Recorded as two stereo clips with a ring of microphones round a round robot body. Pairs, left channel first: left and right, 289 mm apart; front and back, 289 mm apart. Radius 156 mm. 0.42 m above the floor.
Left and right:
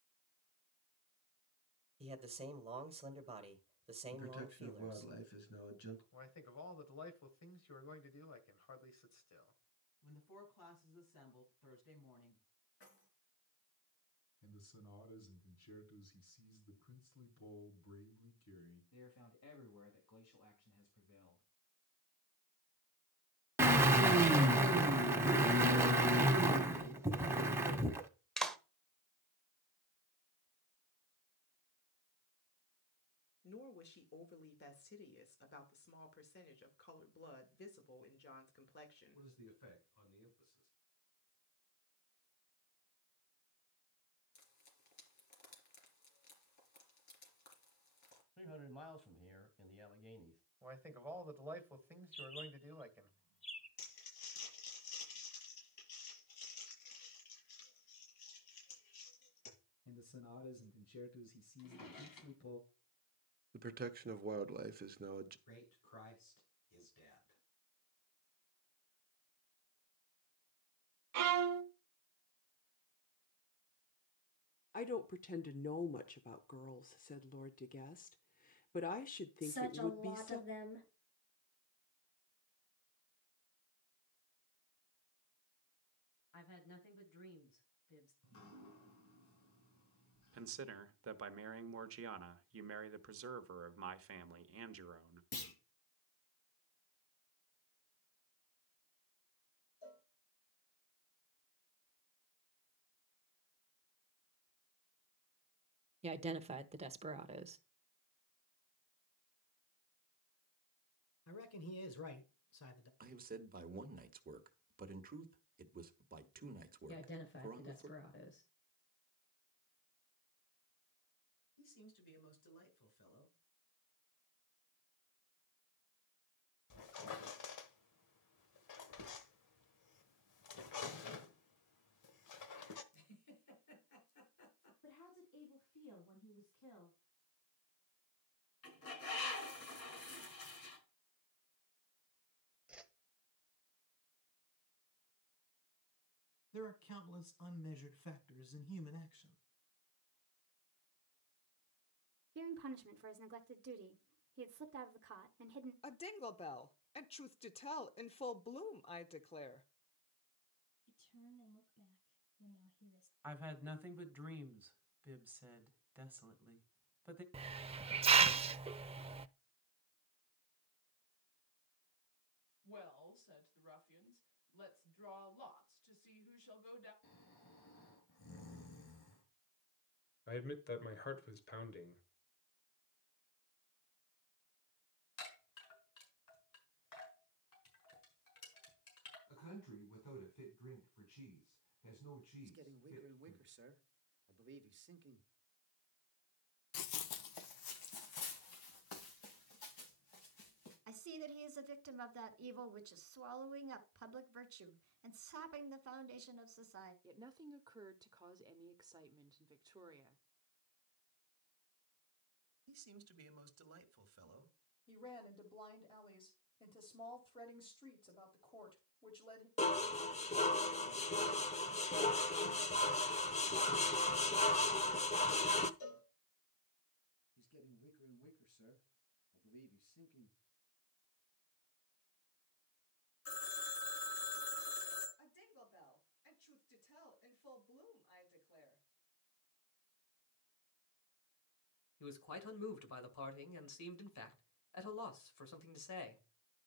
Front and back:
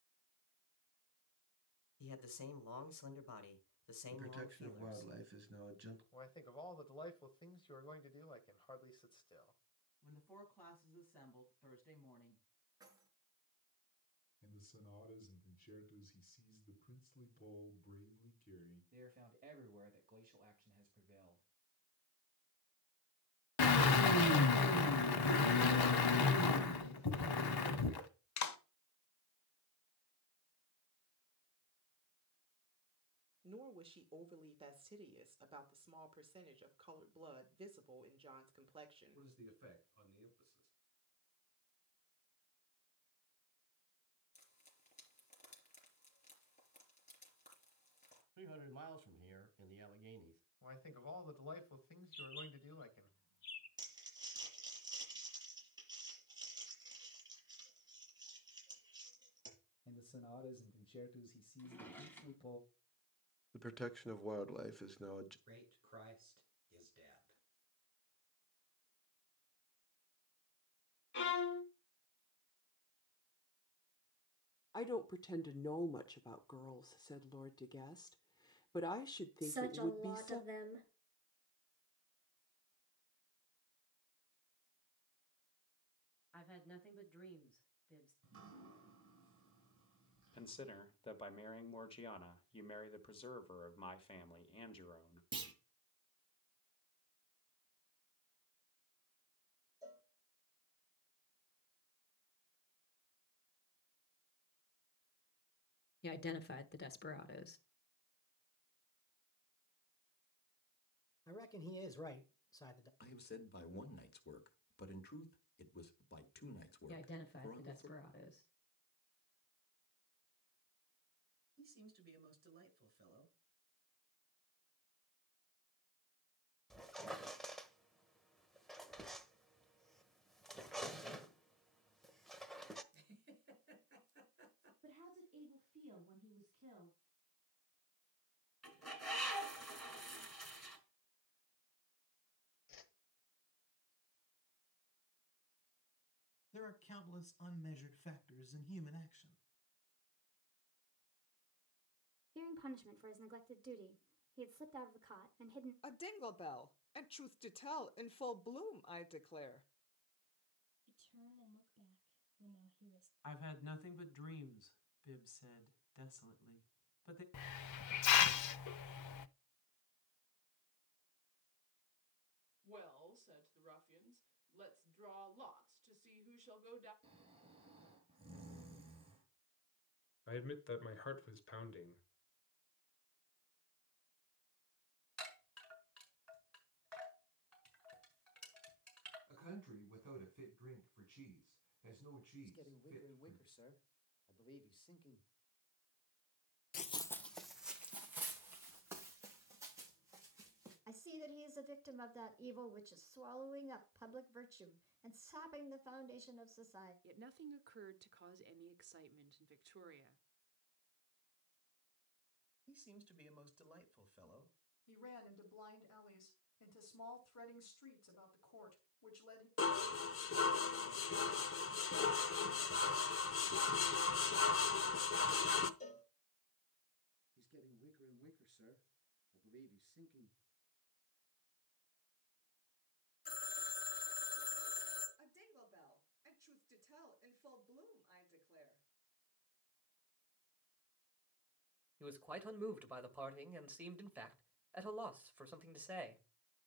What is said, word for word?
He had the same long, slender body, the The same long protection of feelers. wildlife is now a gentle. When I think of all the delightful things you are going to do, I can hardly sit still. When the four classes assembled Thursday morning, In the sonatas and concertos he sees the princely pole bravely carried. they are found everywhere that glacial action has prevailed. Nor was she overly fastidious about the small percentage of colored blood visible in John's complexion. What is the effect on the emphasis? three hundred miles from here in the Alleghenies. When I think of all the delightful things you are going to do, I can... In the sonatas and concertos he sees the princely pole. The protection of wildlife is now a gen- Great Christ is dead. I don't pretend to know much about girls, said Lord de Guest, but I should think Such it would a be lot so- of them. I've had nothing but dreams, Bibbs. Consider that by marrying Morgiana, you marry the preserver of my family and your own. He identified the desperados. I reckon he is right, sighed the I have said by one night's work, but in truth, it was by two nights' work. He identified For the Uncle Fred- desperados. He seems to be a most delightful fellow. But how did Abel feel when he was killed? There are countless unmeasured factors in human action. Fearing punishment for his neglected duty, he had slipped out of the cot and hidden... A dingle bell, and truth to tell, in full bloom, I declare. I turn and look back, and now here is... I've had nothing but dreams, Bibbs said, desolately. But they... Well, said the ruffians, let's draw lots to see who shall go down. I admit that my heart was pounding. A country without a fit drink for cheese has no cheese. It's getting weaker and weaker, sir. I believe he's sinking. I see that he is a victim of that evil which is swallowing up public virtue and sapping the foundation of society. Yet nothing occurred to cause any excitement in Victoria. He seems to be a most delightful fellow. He ran into blind alleys, into small threading streets about the court, which led... He's getting weaker and weaker, sir. I believe he's sinking. A dingle bell, and truth to tell, in full bloom, I declare. He was quite unmoved by the parting, and seemed, in fact, at a loss for something to say.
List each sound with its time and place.
2.0 s a man speaking: 25° right, 1.7 m
4.1 s a man speaking: 130° left, 6.5 m
6.1 s a man speaking: 70° left, 2 m
10.0 s a woman speaking: 85° left, 3.5 m
12.8 s keys jangling: 100° left, 4.5 m
14.4 s a man speaking: 60° left, 4 m
18.9 s a man speaking: 125° left, 2 m
23.6 s a drill: 10° right, 1.6 m
28.4 s a clap: straight ahead, 1.2 m
33.4 s a woman speaking: 120° left, 1.6 m
39.1 s a man speaking: 125° left, 5.5 m
44.4 s frying: 65° left, 4 m
48.4 s a man speaking: 160° left, 1.7 m
50.6 s a man speaking: 10° right, 2 m
52.1 s a bird: 25° left, 3.5 m
53.8 s crumpling: 105° left, 7 m
59.9 s a man speaking: 70° left, 2.5 m
61.6 s a drawer: 85° left, 2.5 m
63.5 s a man speaking: 85° right, 0.9 m
65.5 s a man speaking: 120° left, 6.5 m
71.1 s a violin: 60° right, 0.7 m
74.7 s a woman speaking: 65° left, 0.8 m
79.4 s a woman speaking: 105° left, 7.5 m
86.3 s a woman speaking: 85° left, 2.5 m
88.2 s dripping: 135° left, 2.5 m
90.3 s a man speaking: 70° right, 1.1 m
95.3 s a clunk: 105° left, 5 m
99.8 s a cowbell: 100° left, 6 m
106.0 s a woman speaking: 35° right, 1.0 m
111.3 s a man speaking: 75° left, 1.7 m
113.0 s a man speaking: 45° right, 1.5 m
116.9 s a woman speaking: 45° left, 2.0 m
121.6 s a man speaking: 125° left, 6.5 m
126.7 s a squeak: 90° left, 1.2 m
132.9 s a giggle: 125° left, 4.5 m
134.8 s a woman speaking: 115° left, 3.5 m
138.6 s a bird: 90° left, 6 m
142.7 s a whoosh: 5° right, 1.0 m
146.5 s a man speaking: 65° left, 3.5 m
152.3 s a woman speaking: 115° right, 1.1 m
155.8 s a woman speaking: 45° left, 0.8 m
160.9 s a woman speaking: 135° left, 6 m
163.2 s a woman speaking: 5° right, 2 m
167.3 s a hiss: 20° right, 0.5 m
172.6 s a woman speaking: 115° left, 6.5 m
177.0 s snoring: 110° left, 4 m
180.3 s a man speaking: 40° left, 1.4 m
185.2 s a chime: 85° left, 5.5 m
189.3 s a man speaking: 130° left, 3.5 m
192.4 s a man speaking: 65° right, 1.4 m
196.7 s running footsteps: 55° left, 0.6 m; by 200.8 s 100° left, 6.5 m
200.9 s a woman speaking: 100° right, 1.7 m
207.0 s a woman speaking: 160° right, 0.9 m
212.7 s a man speaking: 95° right, 1.5 m
214.9 s a woman speaking: 20° left, 2.5 m
219.6 s dishes clattering: 30° left, 0.8 m
225.8 s a cowbell: 65° left, 1.9 m
227.4 s a man speaking: 130° left, 8.5 m
233.2 s a phone ringing: 60° left, 2.5 m
235.2 s a woman speaking: 100° left, 7 m
242.0 s a man speaking: 95° left, 2 m